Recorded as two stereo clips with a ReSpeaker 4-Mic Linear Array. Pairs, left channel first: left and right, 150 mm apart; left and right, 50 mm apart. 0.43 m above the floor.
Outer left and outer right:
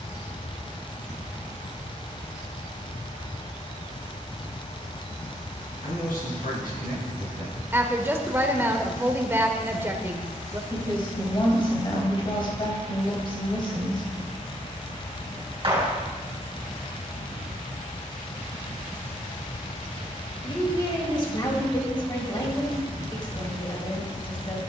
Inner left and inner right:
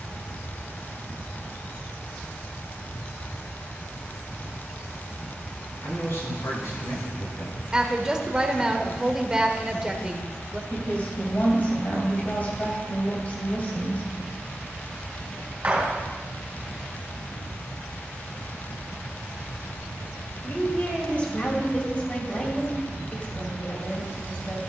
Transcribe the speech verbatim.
I know some parts you can't get that. After just the right amount of holding back and objecting. Because for once, now he draws back and looks and listens. You hear this loud things like lightning? Exclaimed the other, as though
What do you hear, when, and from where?
5.8 s a man speaking: 80° left, 4.5 m; by 7.6 s 75° left (ahead or behind), 5 m
7.7 s a woman speaking: 15° right (ahead or behind), 1.1 m
10.7 s a woman speaking: 35° left (ahead or behind), 3 m
15.6 s a gunshot: 35° right (ahead or behind), 3.5 m
20.4 s a woman speaking: 35° left (ahead or behind), 2 m